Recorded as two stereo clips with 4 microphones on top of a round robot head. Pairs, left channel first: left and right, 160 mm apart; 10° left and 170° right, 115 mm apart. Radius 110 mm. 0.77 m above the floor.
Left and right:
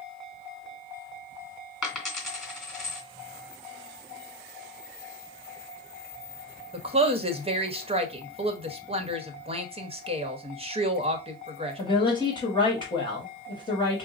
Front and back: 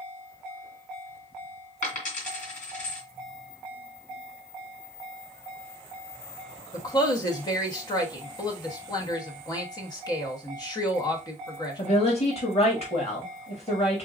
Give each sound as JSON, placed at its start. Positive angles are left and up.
{"t": 1.8, "sound": "a dropped coin", "azimuth_deg": 0, "distance_m": 2.0}
{"t": 6.7, "sound": "a woman speaking", "azimuth_deg": -45, "distance_m": 1.1}
{"t": 11.8, "sound": "a woman speaking", "azimuth_deg": 30, "distance_m": 1.7}